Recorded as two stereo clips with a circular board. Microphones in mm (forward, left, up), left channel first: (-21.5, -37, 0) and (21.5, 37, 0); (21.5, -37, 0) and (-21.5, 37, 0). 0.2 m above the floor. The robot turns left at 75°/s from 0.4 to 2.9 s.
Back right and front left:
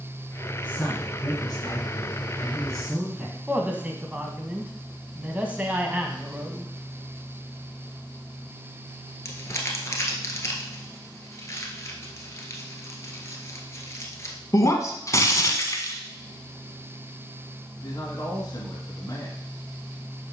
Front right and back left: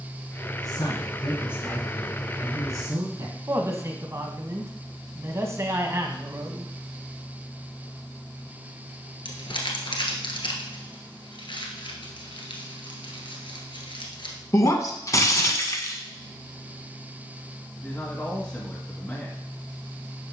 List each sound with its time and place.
0.6 s a man speaking: 50° right, 2.5 m; by 3.4 s 140° left, 2.5 m
3.5 s a woman speaking: 120° left, 1.2 m
9.2 s crumpling: 65° right, 1.4 m
14.5 s breaking glass: 85° right, 1.0 m
17.8 s a man speaking: 100° right, 1.3 m